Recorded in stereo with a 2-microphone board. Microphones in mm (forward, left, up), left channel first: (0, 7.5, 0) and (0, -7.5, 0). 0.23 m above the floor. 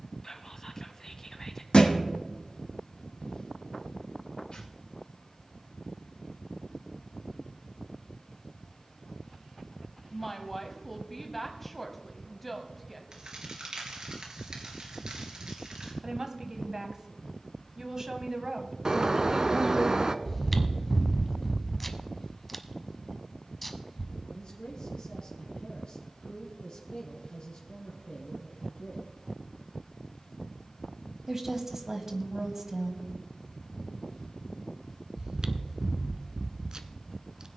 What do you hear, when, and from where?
0.2 s whispering: 35° left (ahead or behind), 1.5 m
1.7 s a thud: 70° left (ahead or behind), 1.6 m
4.5 s tearing paper: 55° left (ahead or behind), 6 m
10.1 s a woman speaking: 15° left (ahead or behind), 1.0 m
13.1 s a crack: 50° right (ahead or behind), 3 m
16.0 s a woman speaking: 30° right (ahead or behind), 1.4 m
18.9 s a bird: 40° right (ahead or behind), 0.6 m
20.2 s chewing: 15° left (ahead or behind), 0.9 m
24.3 s a man speaking: 70° left (ahead or behind), 2.5 m
31.3 s a woman speaking: 20° right (ahead or behind), 1.7 m
35.2 s chewing: 45° right (ahead or behind), 0.7 m